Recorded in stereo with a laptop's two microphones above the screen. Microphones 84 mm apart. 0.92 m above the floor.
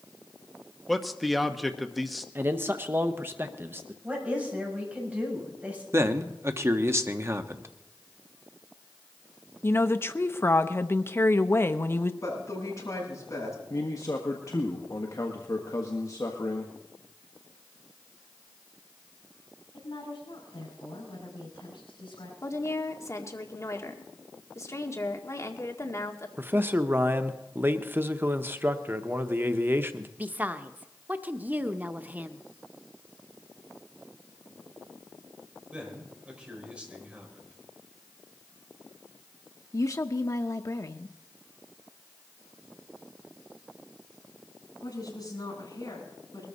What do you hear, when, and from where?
0.9 s a man speaking: centre (ahead or behind), 1.1 m
2.4 s a man speaking: 25° right (ahead or behind), 0.8 m
4.0 s a woman speaking: 15° right (ahead or behind), 7 m
5.9 s a man speaking: 30° right (ahead or behind), 1.2 m
9.6 s a woman speaking: 30° left (ahead or behind), 0.7 m
12.2 s a woman speaking: 35° left (ahead or behind), 9 m
13.7 s a man speaking: 45° left (ahead or behind), 1.6 m
19.7 s a woman speaking: 80° left, 6 m
22.4 s a woman speaking: 35° left (ahead or behind), 2.0 m
26.4 s a man speaking: 25° right (ahead or behind), 0.8 m
30.2 s a woman speaking: 20° right (ahead or behind), 0.7 m
35.7 s a man speaking: 15° right (ahead or behind), 5 m
39.7 s a woman speaking: 40° left (ahead or behind), 0.6 m
44.8 s a woman speaking: 50° left (ahead or behind), 9 m